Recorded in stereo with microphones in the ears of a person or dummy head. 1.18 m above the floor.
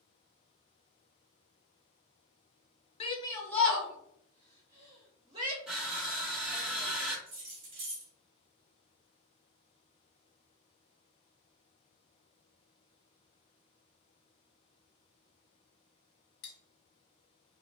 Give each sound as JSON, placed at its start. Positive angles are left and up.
{"t": 3.0, "sound": "a shout", "side_deg": 25, "distance_m": 0.6}
{"t": 5.7, "sound": "crushing", "side_deg": -5, "distance_m": 0.7}
{"t": 7.3, "sound": "keys jangling", "side_deg": -45, "distance_m": 1.4}
{"t": 16.4, "sound": "cutlery clinking", "side_deg": 60, "distance_m": 0.9}